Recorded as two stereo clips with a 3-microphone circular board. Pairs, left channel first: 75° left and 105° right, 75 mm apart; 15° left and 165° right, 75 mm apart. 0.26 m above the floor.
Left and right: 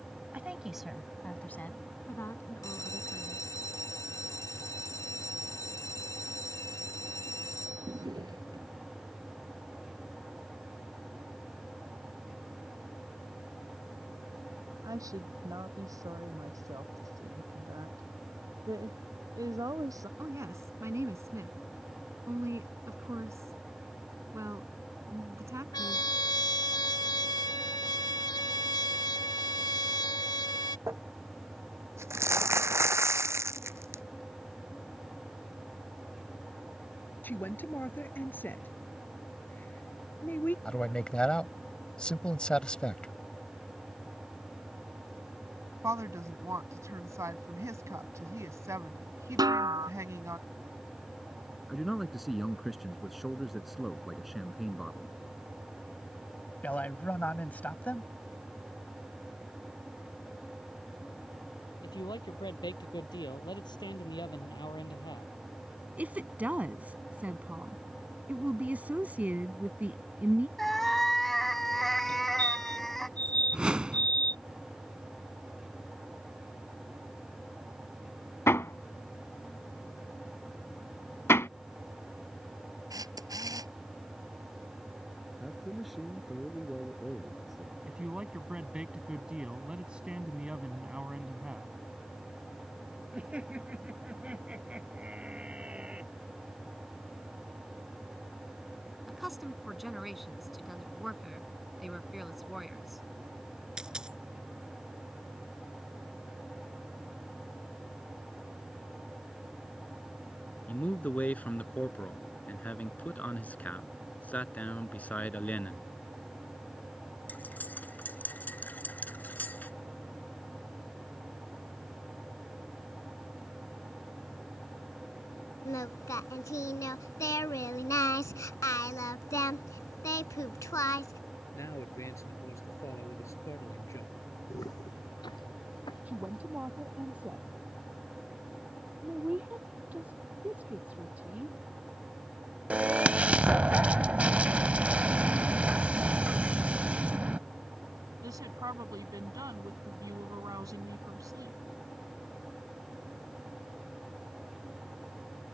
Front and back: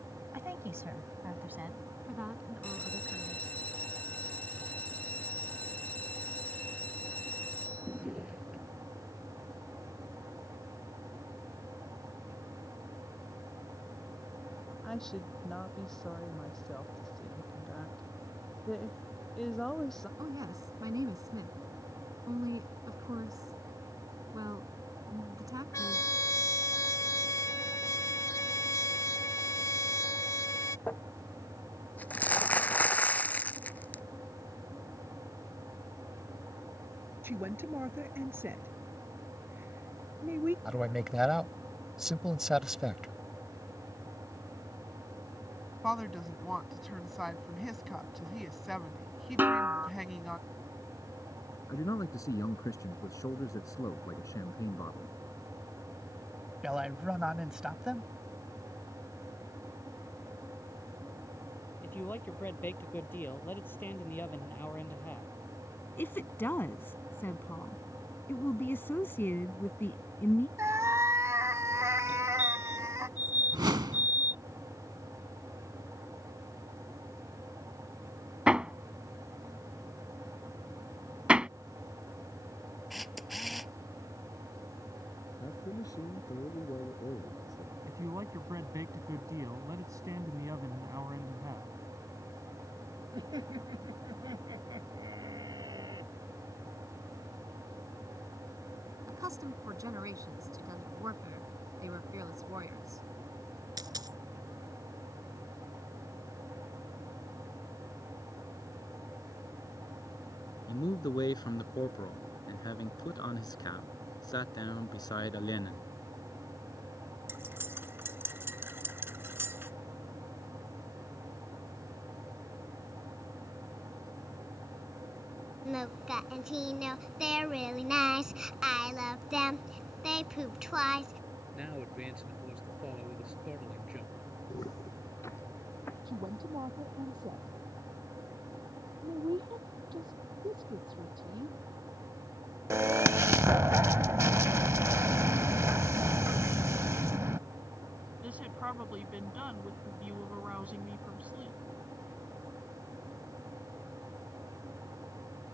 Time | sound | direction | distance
0.3 | a woman speaking | 155° right | ?
2.6 | a bell | 75° left | ?
7.9 | a drawer | 90° right | ?
14.8 | a woman speaking | 70° right | ?
20.2 | a woman speaking | 150° right | ?
25.7 | a trumpet | 60° left | ?
30.9 | crumpling | 55° right | ?
37.2 | a woman speaking | 135° left | ?
40.6 | a man speaking | 125° left | ?
45.8 | a woman speaking | 75° right | ?
49.4 | a snare drum | 105° right | ?
51.7 | a man speaking | 20° right | ?
56.6 | a man speaking | 120° left | ?
61.8 | a man speaking | 75° left | ?
66.0 | a woman speaking | 40° right | ?
70.6 | a cat meowing | 160° left | ?
72.1 | a fire alarm | 100° right | ?
73.5 | a whoosh | straight behind | ?
78.5 | hammering | 120° left | ?
82.9 | a camera shutter | 75° right | ?
85.4 | a man speaking | 20° right | ?
87.8 | a man speaking | straight behind | ?
93.1 | laughter | straight behind | ?
99.1 | a woman speaking | 165° left | ?
103.8 | a dropped coin | 175° left | ?
110.7 | a man speaking | 5° left | ?
117.3 | cutlery clinking | 135° left | ?
125.7 | singing | 115° left | ?
131.5 | a man speaking | 120° left | ?
134.5 | footsteps | 25° left | ?
136.1 | a woman speaking | 175° right | ?
142.7 | an explosion | 165° right | ?
148.2 | a woman speaking | 100° right | ?